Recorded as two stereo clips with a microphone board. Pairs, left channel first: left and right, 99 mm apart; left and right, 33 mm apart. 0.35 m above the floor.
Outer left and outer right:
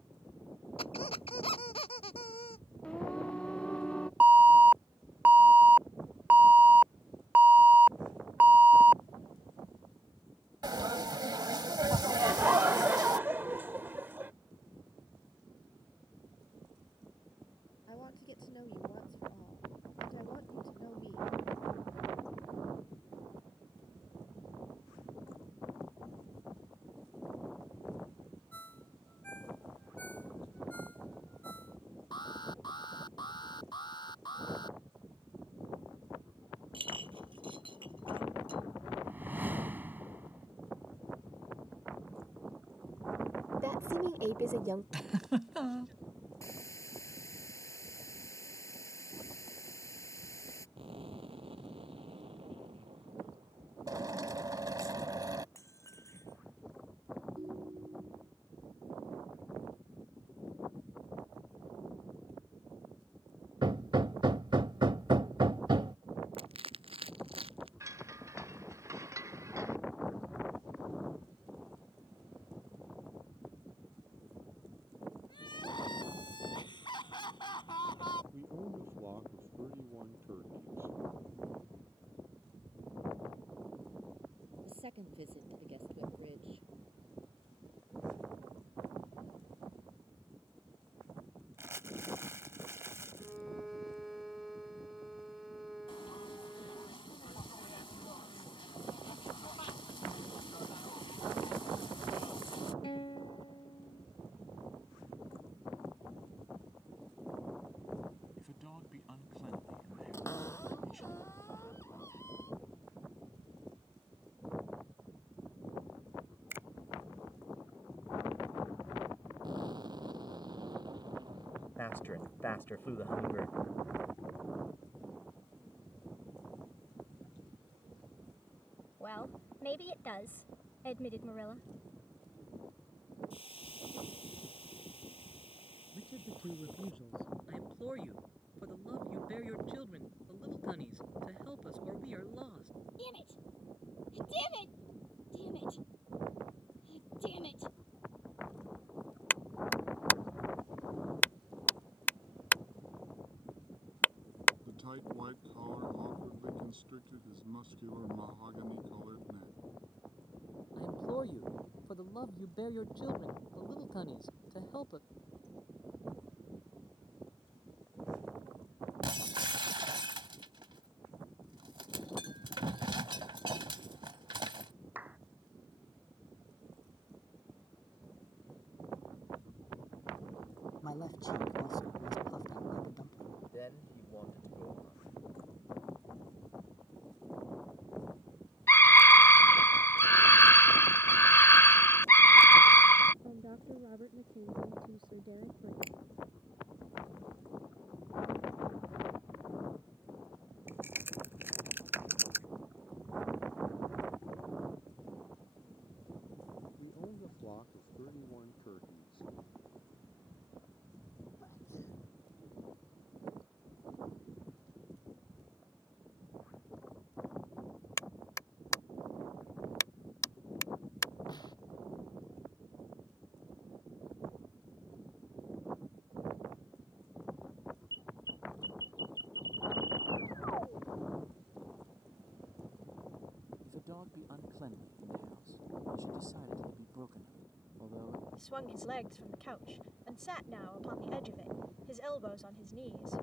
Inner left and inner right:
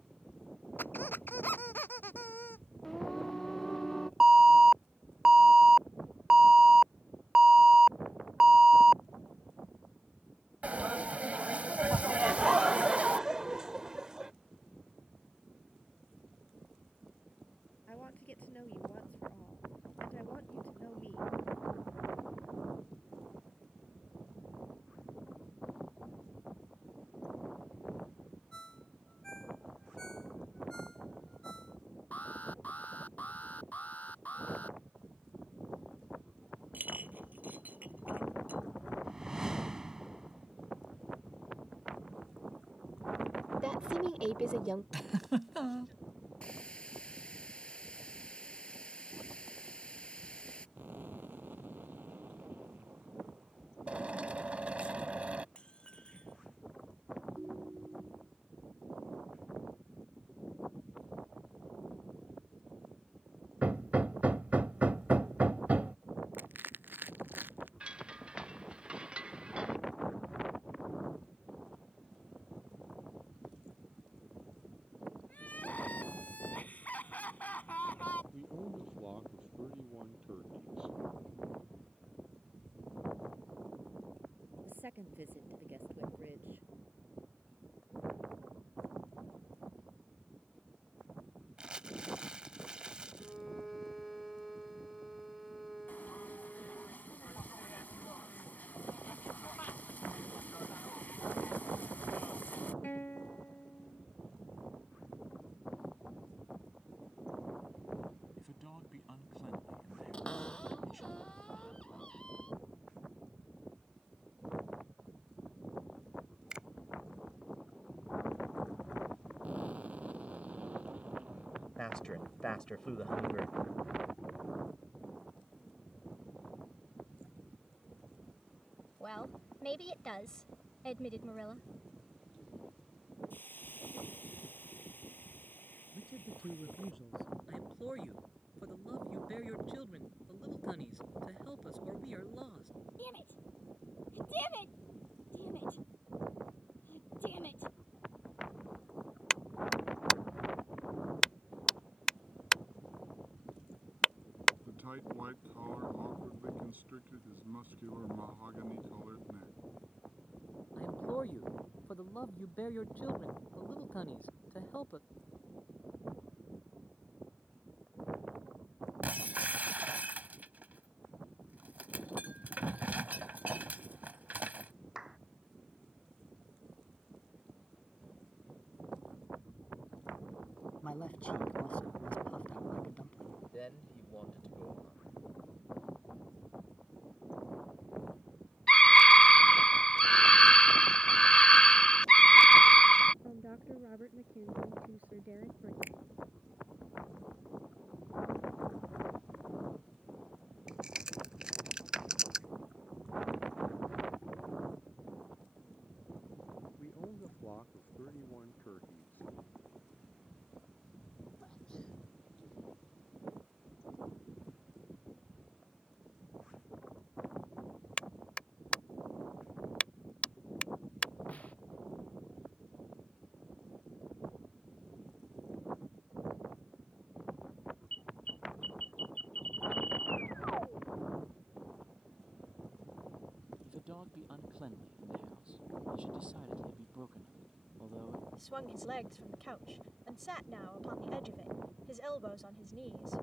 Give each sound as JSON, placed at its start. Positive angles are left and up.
{"t": 0.8, "sound": "a squeak", "side_deg": 90}
{"t": 2.8, "sound": "singing", "side_deg": 10}
{"t": 4.2, "sound": "an alarm", "side_deg": -20}
{"t": 10.6, "sound": "frying", "side_deg": -50}
{"t": 12.2, "sound": "laughter", "side_deg": -20}
{"t": 17.9, "sound": "a woman speaking", "side_deg": 50}
{"t": 28.5, "sound": "a ringtone", "side_deg": 20}
{"t": 32.1, "sound": "an alarm", "side_deg": 50}
{"t": 36.7, "sound": "a clink", "side_deg": -65}
{"t": 39.0, "sound": "a whoosh", "side_deg": -20}
{"t": 43.6, "sound": "a woman speaking", "side_deg": -30}
{"t": 44.9, "sound": "a giggle", "side_deg": -5}
{"t": 46.4, "sound": "a hiss", "side_deg": 30}
{"t": 50.8, "sound": "an explosion", "side_deg": -80}
{"t": 53.9, "sound": "a drill", "side_deg": -40}
{"t": 55.5, "sound": "dishes clattering", "side_deg": 30}
{"t": 57.4, "sound": "a ringtone", "side_deg": -55}
{"t": 63.6, "sound": "hammering", "side_deg": -55}
{"t": 66.3, "sound": "crushing", "side_deg": -85}
{"t": 67.8, "sound": "a chime", "side_deg": -30}
{"t": 75.3, "sound": "crying", "side_deg": 55}
{"t": 78.3, "sound": "a man speaking", "side_deg": -25}
{"t": 84.7, "sound": "a woman speaking", "side_deg": -80}
{"t": 91.6, "sound": "crumpling", "side_deg": -30}
{"t": 93.2, "sound": "a violin", "side_deg": 0}
{"t": 95.9, "sound": "frying", "side_deg": 65}
{"t": 102.8, "sound": "a guitar", "side_deg": 65}
{"t": 108.4, "sound": "a man speaking", "side_deg": -5}
{"t": 110.1, "sound": "a cupboard door", "side_deg": 30}
{"t": 116.5, "sound": "a finger snap", "side_deg": -25}
{"t": 119.4, "sound": "an explosion", "side_deg": -45}
{"t": 121.8, "sound": "a man speaking", "side_deg": 25}
{"t": 129.0, "sound": "a woman speaking", "side_deg": 20}
{"t": 133.3, "sound": "a hiss", "side_deg": 75}
{"t": 135.9, "sound": "a man speaking", "side_deg": 10}
{"t": 137.5, "sound": "a man speaking", "side_deg": -10}
{"t": 143.0, "sound": "a shout", "side_deg": 80}
{"t": 149.3, "sound": "a clap", "side_deg": 20}
{"t": 154.7, "sound": "a man speaking", "side_deg": -65}
{"t": 160.8, "sound": "a man speaking", "side_deg": 50}
{"t": 169.0, "sound": "breaking glass", "side_deg": -60}
{"t": 174.9, "sound": "a clap", "side_deg": -20}
{"t": 180.8, "sound": "a man speaking", "side_deg": 45}
{"t": 183.5, "sound": "a man speaking", "side_deg": 30}
{"t": 188.7, "sound": "a scream", "side_deg": 25}
{"t": 193.2, "sound": "a woman speaking", "side_deg": -55}
{"t": 195.8, "sound": "a finger snap", "side_deg": -75}
{"t": 200.7, "sound": "a crack", "side_deg": -25}
{"t": 206.8, "sound": "a man speaking", "side_deg": 65}
{"t": 211.4, "sound": "a sneeze", "side_deg": 25}
{"t": 218.0, "sound": "a clap", "side_deg": 35}
{"t": 221.3, "sound": "a snare drum", "side_deg": 45}
{"t": 227.9, "sound": "an alarm", "side_deg": 45}
{"t": 233.7, "sound": "a man speaking", "side_deg": -35}
{"t": 238.3, "sound": "a woman speaking", "side_deg": 5}